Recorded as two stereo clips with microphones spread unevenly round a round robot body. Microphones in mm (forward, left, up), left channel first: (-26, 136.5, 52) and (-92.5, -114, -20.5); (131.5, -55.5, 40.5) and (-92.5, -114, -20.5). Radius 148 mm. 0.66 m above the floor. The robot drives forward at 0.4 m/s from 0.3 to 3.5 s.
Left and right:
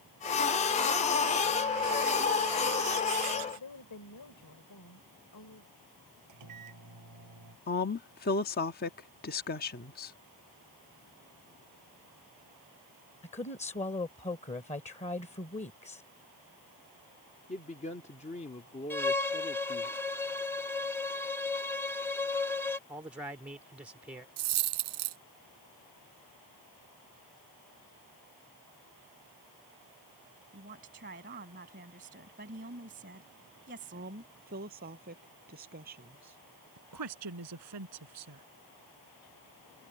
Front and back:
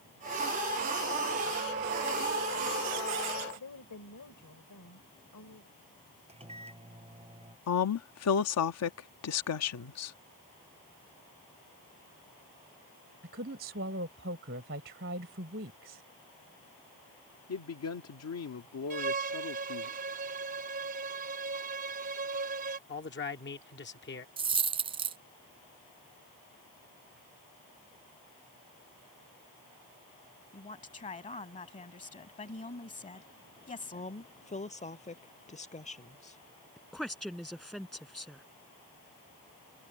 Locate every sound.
3.6 s a woman speaking: 45° left
6.3 s a microwave: 100° right
7.7 s a woman speaking: 10° left
13.2 s a woman speaking: 145° left
17.5 s a man speaking: straight ahead
18.9 s a violin: 165° left
22.9 s a man speaking: 30° right
24.4 s a dropped coin: 95° right
30.5 s a woman speaking: 45° right
33.9 s a woman speaking: 45° right
36.8 s a woman speaking: 75° right